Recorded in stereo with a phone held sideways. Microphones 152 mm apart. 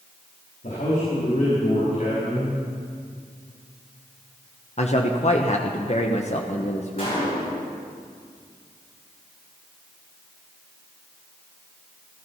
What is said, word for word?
The house with the rig work, Captain. I shall be quite happy to bury myself under this roof.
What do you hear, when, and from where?
0.6 s a man speaking: 60° left (ahead or behind), 4.5 m
4.8 s a man speaking: 50° left (ahead or behind), 1.1 m
7.0 s a gunshot: 40° left (ahead or behind), 8 m